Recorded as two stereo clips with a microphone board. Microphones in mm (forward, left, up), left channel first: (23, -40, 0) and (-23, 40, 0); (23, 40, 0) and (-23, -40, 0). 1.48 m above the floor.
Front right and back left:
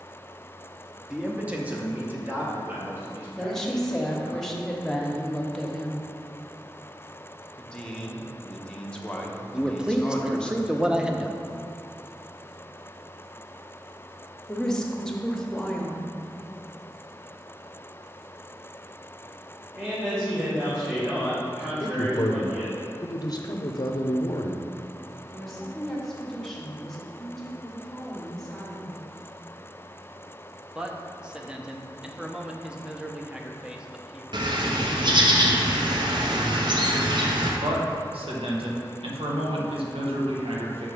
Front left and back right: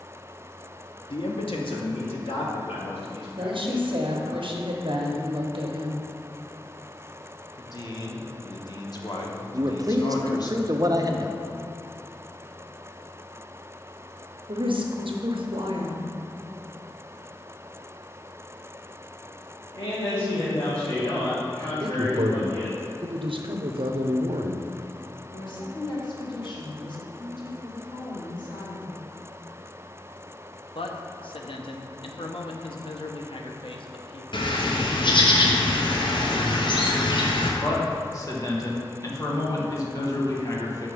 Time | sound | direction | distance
1.1 | a man speaking | 40° left | 0.7 m
3.4 | a woman speaking | 145° right | 1.0 m
7.6 | a man speaking | 20° left | 0.9 m
9.5 | a man speaking | 160° right | 0.6 m
14.5 | a woman speaking | 145° right | 0.9 m
19.7 | a man speaking | 45° left | 1.8 m
21.7 | a man speaking | 105° right | 0.5 m
25.3 | a woman speaking | 25° left | 1.4 m
30.8 | a man speaking | 40° left | 0.7 m
34.3 | a bird | 85° left | 0.9 m
37.6 | a man speaking | 115° left | 1.2 m